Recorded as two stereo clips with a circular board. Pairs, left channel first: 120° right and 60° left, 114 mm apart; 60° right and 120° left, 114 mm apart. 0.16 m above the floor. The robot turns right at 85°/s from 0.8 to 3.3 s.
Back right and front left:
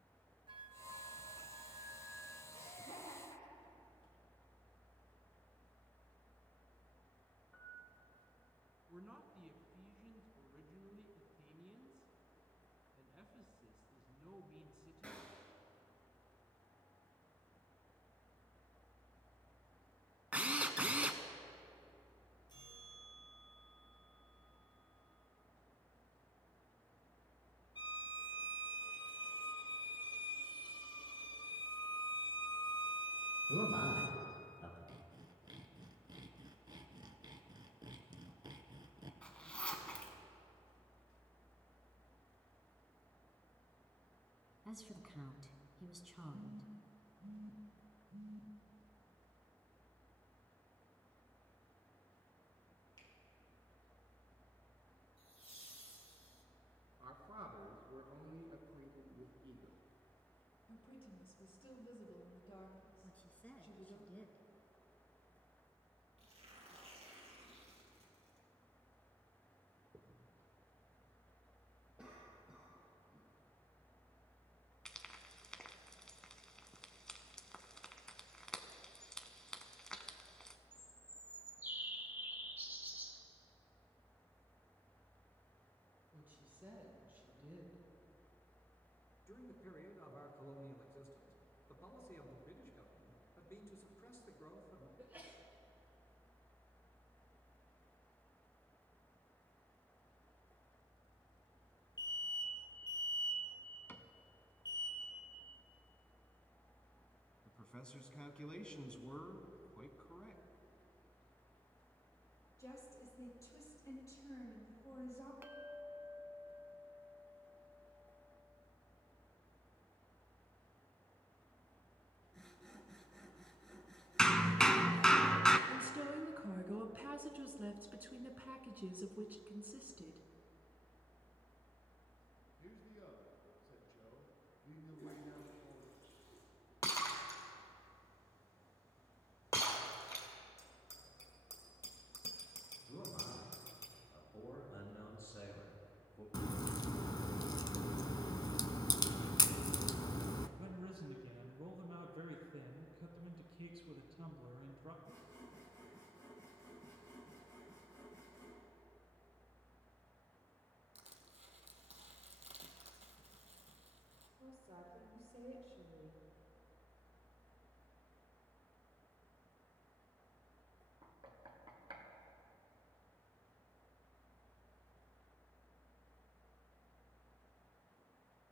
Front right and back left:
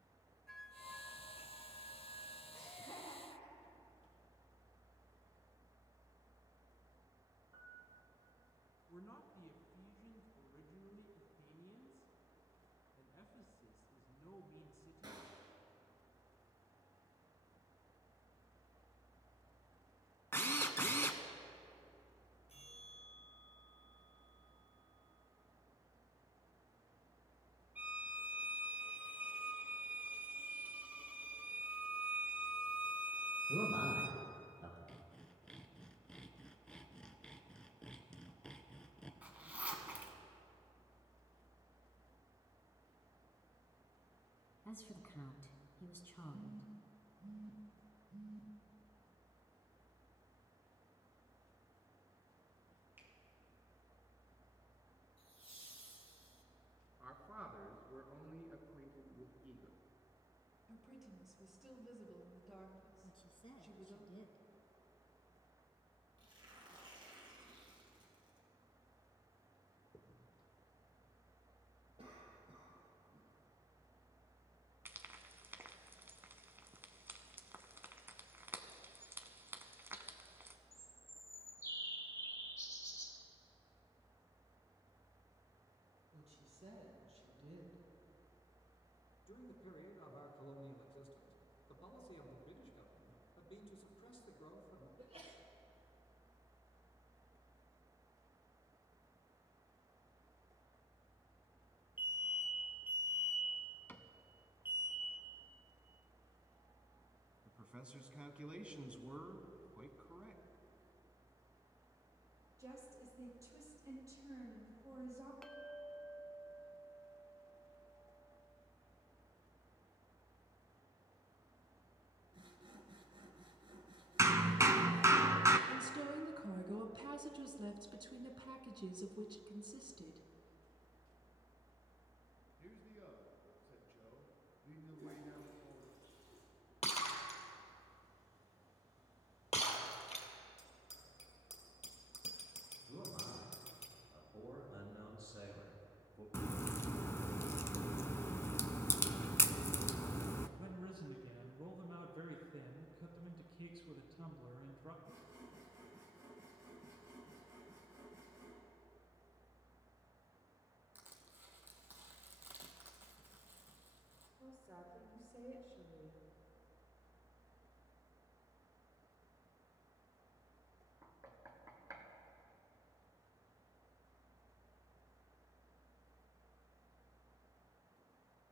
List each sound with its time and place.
0.5 s a flute: 25° left, 0.9 m; by 2.4 s 165° left, 0.9 m
2.5 s laughter: 150° right, 5.5 m; by 4.1 s 85° right, 5.5 m
7.5 s a piano: 160° left, 3.5 m
8.9 s a man speaking: 15° right, 1.5 m
15.0 s a gunshot: 165° left, 2 m
20.3 s a drill: 5° right, 1.0 m
22.5 s a bell: 75° right, 1.7 m
27.8 s a violin: 165° right, 1.2 m
33.5 s a man speaking: 170° left, 4 m
34.9 s sawing: 20° left, 1.0 m
39.2 s a zipper: 175° left, 1.8 m
44.6 s a woman speaking: 25° right, 1.1 m
46.3 s a phone buzzing: 70° left, 3.5 m
53.0 s a finger snap: 170° right, 4 m
55.2 s laughter: 90° right, 3.5 m
57.0 s a man speaking: 50° left, 1.8 m
60.7 s a woman speaking: 150° right, 3.5 m
63.0 s a woman speaking: 45° right, 1.6 m
66.2 s tearing paper: 75° left, 4 m
69.8 s a crack: 5° right, 1.6 m
72.0 s a cough: 140° left, 5 m
74.8 s frying: 165° left, 0.9 m
80.7 s a bird: 5° right, 1.4 m
86.1 s a woman speaking: 135° left, 4 m
89.3 s a man speaking: 60° right, 2.5 m
95.0 s a sneeze: 130° left, 4 m
102.0 s an alarm: 170° right, 5 m
103.9 s a cupboard door: 95° right, 0.8 m
107.5 s a man speaking: 175° left, 1.4 m
112.6 s a woman speaking: straight behind, 4 m
115.4 s a clink: 20° left, 0.7 m
122.3 s sawing: 155° left, 1.5 m
124.2 s hammering: 160° left, 0.8 m
125.7 s a woman speaking: 130° left, 1.4 m
132.6 s a man speaking: 170° right, 3 m
134.9 s a toilet flushing: 175° left, 6 m
136.8 s breaking glass: 60° right, 2.5 m
140.6 s a bicycle bell: 60° right, 2.5 m
142.9 s a man speaking: 175° left, 5.5 m
146.3 s a crack: 110° right, 0.6 m
150.6 s a man speaking: 85° left, 2.5 m
155.0 s sawing: straight behind, 3.5 m
160.9 s crushing: 50° left, 1.6 m
164.4 s a woman speaking: 55° left, 3 m
171.0 s knocking: 70° left, 1.6 m